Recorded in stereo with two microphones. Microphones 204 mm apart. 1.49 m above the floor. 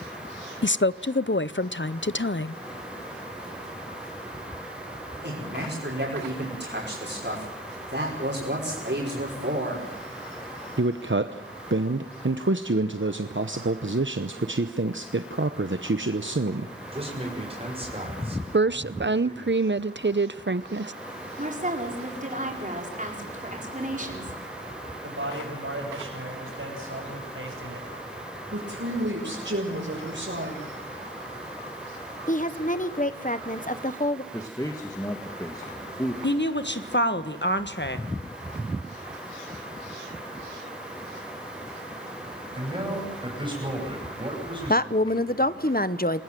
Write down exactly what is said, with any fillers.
He spoke to the boy from time to time. A master never even touched the stuff. That was what slaves were for. He would cut, bend, and twist you into those impossible positions which he thinks it proper that you should assume. Just make me tense, guys. Bursts of unpremeditated frankness. Marcella's lifted eyebrows asked for explanations. The body of Barlow Schmer was then suddenly placed in it. With three leaps, Jim was at her side. He has many great fragments of the whole. His face is not the face of the food. He knew what should follow the entree. And now, at this moment, what was that woman and the donkey man joined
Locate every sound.
0.6 s a woman speaking: 65° left (ahead or behind), 0.6 m
5.2 s a man speaking: 60° right (ahead or behind), 5.5 m
10.8 s a man speaking: 70° right (ahead or behind), 1.0 m
16.9 s a man speaking: 30° right (ahead or behind), 6 m
18.5 s a woman speaking: 65° right (ahead or behind), 0.7 m
21.4 s a woman speaking: 40° right (ahead or behind), 5 m
25.0 s a man speaking: 85° right, 7.5 m
28.5 s a woman speaking: 75° right (ahead or behind), 7.5 m
32.3 s a woman speaking: 40° left (ahead or behind), 1.1 m
34.3 s a man speaking: 20° left (ahead or behind), 1.7 m
36.2 s a woman speaking: 60° left (ahead or behind), 1.4 m
42.5 s a man speaking: 25° right (ahead or behind), 9.5 m
44.7 s a woman speaking: 45° left (ahead or behind), 0.8 m